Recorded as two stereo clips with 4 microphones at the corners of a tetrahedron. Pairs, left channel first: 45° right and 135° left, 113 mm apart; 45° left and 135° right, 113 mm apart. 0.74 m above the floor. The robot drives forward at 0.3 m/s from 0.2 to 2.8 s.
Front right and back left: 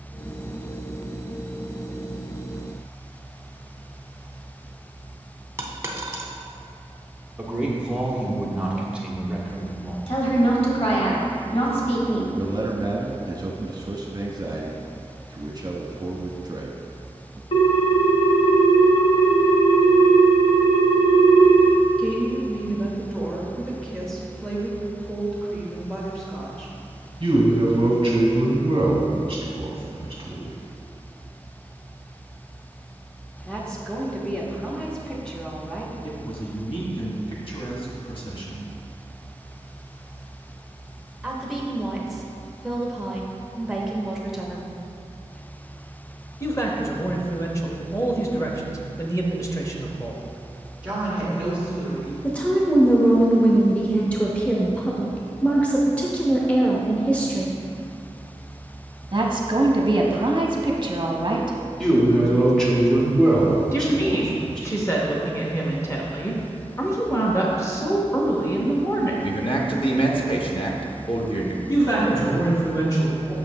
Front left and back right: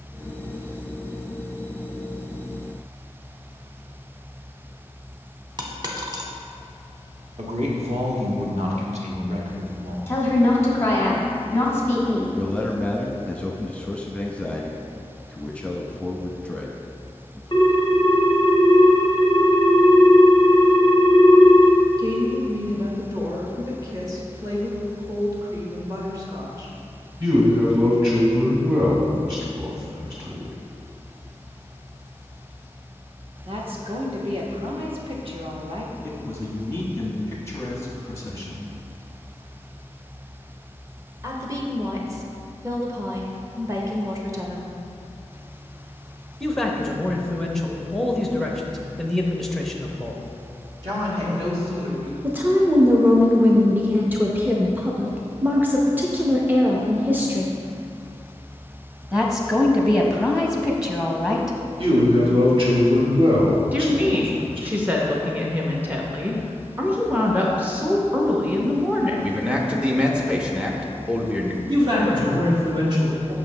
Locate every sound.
5.6 s a dropped coin: 165° right, 0.8 m
7.4 s a man speaking: 145° right, 1.2 m
10.1 s a woman speaking: 25° right, 1.5 m
12.3 s a man speaking: 120° left, 0.7 m
17.5 s a ringtone: 10° right, 0.7 m
22.0 s a woman speaking: 125° right, 1.1 m
27.2 s a man speaking: straight behind, 1.9 m
33.5 s a woman speaking: 125° right, 1.0 m
36.0 s a man speaking: 15° right, 1.2 m
41.2 s a woman speaking: 145° right, 0.9 m
46.4 s a man speaking: 40° right, 0.7 m
50.8 s a woman speaking: 145° right, 1.7 m
52.2 s a woman speaking: 95° right, 0.6 m
59.1 s a woman speaking: 140° left, 0.7 m
61.8 s a man speaking: 130° right, 1.4 m
63.7 s a woman speaking: 70° right, 0.7 m
69.2 s a man speaking: 55° right, 0.8 m
71.7 s a man speaking: 95° right, 1.7 m